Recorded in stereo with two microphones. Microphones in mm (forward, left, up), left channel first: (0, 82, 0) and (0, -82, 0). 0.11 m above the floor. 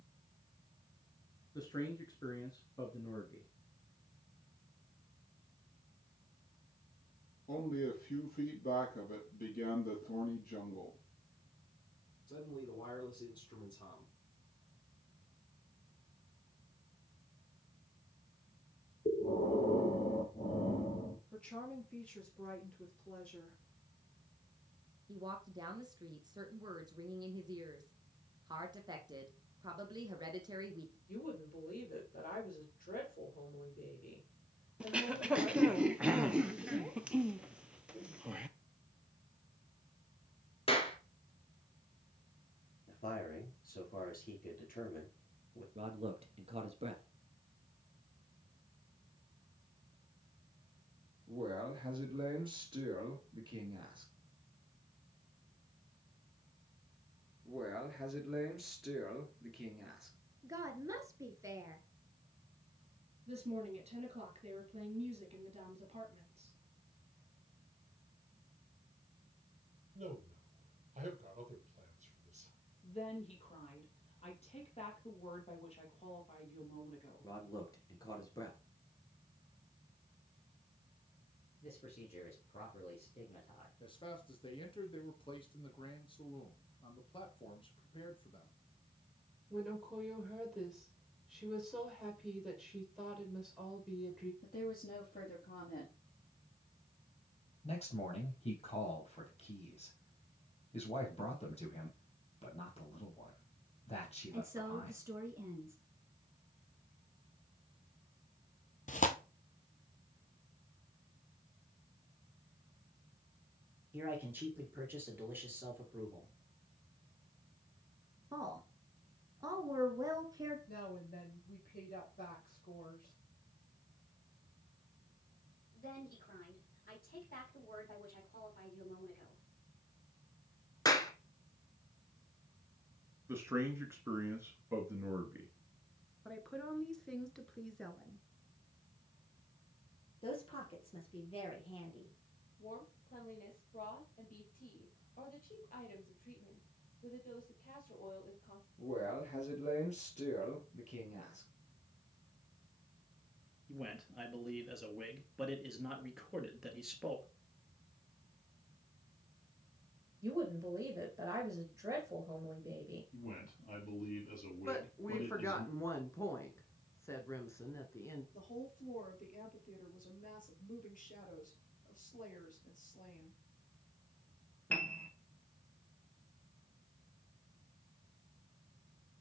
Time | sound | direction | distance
1.6 | a man speaking | 25° left (ahead or behind) | 1.2 m
7.5 | a man speaking | 60° left (ahead or behind) | 3.5 m
12.3 | a man speaking | 30° left (ahead or behind) | 4 m
19.1 | breathing | 50° left (ahead or behind) | 1.5 m
21.3 | a woman speaking | 5° left (ahead or behind) | 2.5 m
25.1 | a woman speaking | 25° right (ahead or behind) | 1.3 m
31.1 | a woman speaking | 60° left (ahead or behind) | 3.5 m
34.8 | throat clearing | 5° right (ahead or behind) | 0.6 m
40.7 | a clap | 35° left (ahead or behind) | 1.3 m
42.9 | a man speaking | 60° left (ahead or behind) | 3 m
45.8 | a man speaking | 40° right (ahead or behind) | 1.3 m
51.3 | a man speaking | 30° right (ahead or behind) | 2.5 m
57.5 | a man speaking | centre (ahead or behind) | 2.5 m
60.4 | a woman speaking | 20° right (ahead or behind) | 1.4 m
63.3 | a woman speaking | 40° right (ahead or behind) | 2 m
70.0 | a man speaking | 45° right (ahead or behind) | 2.5 m
72.8 | a woman speaking | 40° left (ahead or behind) | 3 m
77.2 | a man speaking | 20° left (ahead or behind) | 1.9 m
81.6 | a man speaking | 45° left (ahead or behind) | 2.5 m
83.8 | a man speaking | 30° left (ahead or behind) | 1.8 m
89.5 | a woman speaking | centre (ahead or behind) | 2.5 m
94.4 | a woman speaking | 60° left (ahead or behind) | 3.5 m
97.6 | a man speaking | 40° left (ahead or behind) | 3 m
104.3 | a woman speaking | 15° right (ahead or behind) | 1.3 m
108.9 | tearing paper | 50° left (ahead or behind) | 0.8 m
113.9 | a man speaking | 10° right (ahead or behind) | 2.5 m
118.3 | a woman speaking | 20° right (ahead or behind) | 1.6 m
120.7 | a woman speaking | 70° left (ahead or behind) | 3.5 m
125.7 | a woman speaking | 65° left (ahead or behind) | 4 m
130.8 | a clap | 20° left (ahead or behind) | 0.9 m
133.3 | a man speaking | 15° right (ahead or behind) | 1.6 m
136.2 | a woman speaking | 5° left (ahead or behind) | 1.2 m
140.2 | a woman speaking | 35° left (ahead or behind) | 3 m
142.6 | a woman speaking | 60° left (ahead or behind) | 3.5 m
148.8 | a man speaking | 45° left (ahead or behind) | 3 m
153.7 | a man speaking | 5° right (ahead or behind) | 1.8 m
160.2 | a woman speaking | 20° right (ahead or behind) | 2.5 m
163.1 | a man speaking | 55° left (ahead or behind) | 4 m
164.7 | a woman speaking | 15° left (ahead or behind) | 1.1 m
168.3 | a woman speaking | 55° left (ahead or behind) | 3 m
174.7 | a piano | 10° left (ahead or behind) | 1.1 m